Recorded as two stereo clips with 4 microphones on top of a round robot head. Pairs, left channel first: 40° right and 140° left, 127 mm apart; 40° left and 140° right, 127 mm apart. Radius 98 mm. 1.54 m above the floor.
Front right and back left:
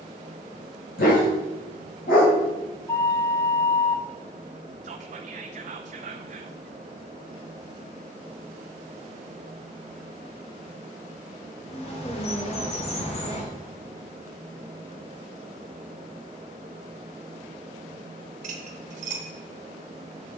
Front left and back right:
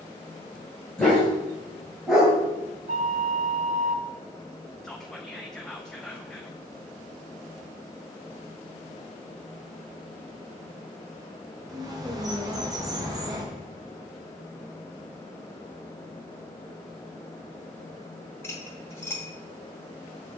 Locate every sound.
1.0 s a dog barking: 45° right, 3 m; by 2.3 s 55° right, 3.5 m
2.9 s a flute: 110° right, 0.7 m
4.8 s whispering: 125° left, 0.5 m
11.7 s a bird: 80° right, 1.7 m
18.4 s cutlery clinking: 110° left, 1.4 m